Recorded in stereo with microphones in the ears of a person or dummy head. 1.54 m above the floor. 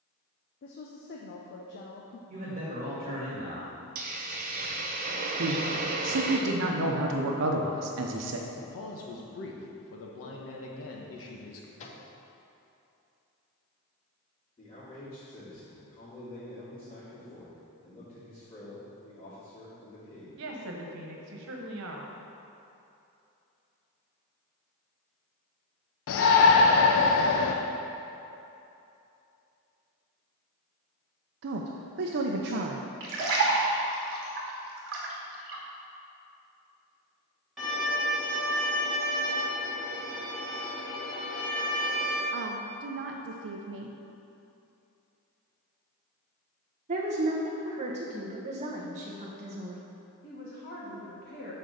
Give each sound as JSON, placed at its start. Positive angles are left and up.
{"t": 0.6, "sound": "a woman speaking", "side_deg": 50, "distance_m": 0.7}
{"t": 2.3, "sound": "a man speaking", "side_deg": -35, "distance_m": 2.0}
{"t": 4.0, "sound": "a hiss", "side_deg": -40, "distance_m": 0.6}
{"t": 5.4, "sound": "a man speaking", "side_deg": -65, "distance_m": 0.8}
{"t": 8.5, "sound": "a man speaking", "side_deg": 70, "distance_m": 1.1}
{"t": 11.8, "sound": "a microwave", "side_deg": 40, "distance_m": 0.8}
{"t": 14.6, "sound": "a man speaking", "side_deg": 30, "distance_m": 3.0}
{"t": 20.4, "sound": "a woman speaking", "side_deg": -65, "distance_m": 1.2}
{"t": 26.1, "sound": "a shout", "side_deg": 70, "distance_m": 0.6}
{"t": 31.4, "sound": "a man speaking", "side_deg": -55, "distance_m": 0.6}
{"t": 33.0, "sound": "a splash", "side_deg": -65, "distance_m": 1.3}
{"t": 37.6, "sound": "a violin", "side_deg": 0, "distance_m": 2.0}
{"t": 42.3, "sound": "a woman speaking", "side_deg": -65, "distance_m": 0.7}
{"t": 46.9, "sound": "a woman speaking", "side_deg": -35, "distance_m": 1.0}
{"t": 50.2, "sound": "a woman speaking", "side_deg": 50, "distance_m": 2.0}